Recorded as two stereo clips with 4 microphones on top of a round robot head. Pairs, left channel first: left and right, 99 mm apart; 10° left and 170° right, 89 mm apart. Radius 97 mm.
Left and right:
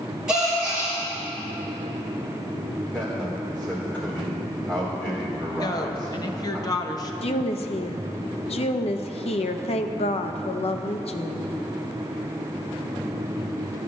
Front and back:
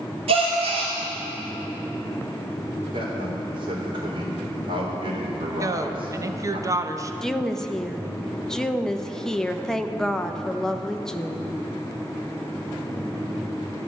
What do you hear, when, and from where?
0.3 s a gasp: 175° right, 3.5 m
2.9 s a man speaking: 165° left, 3.5 m
5.6 s a woman speaking: 140° left, 1.0 m
7.2 s a woman speaking: 95° left, 0.8 m